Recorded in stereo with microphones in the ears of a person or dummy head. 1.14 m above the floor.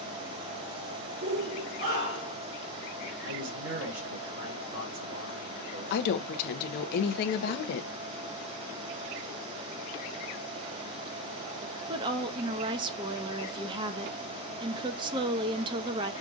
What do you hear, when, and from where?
1.2 s a shout: 70° right (ahead or behind), 3 m
3.2 s a man speaking: 85° right, 4 m
5.9 s a woman speaking: 55° left (ahead or behind), 0.6 m
11.9 s a woman speaking: 25° right (ahead or behind), 0.5 m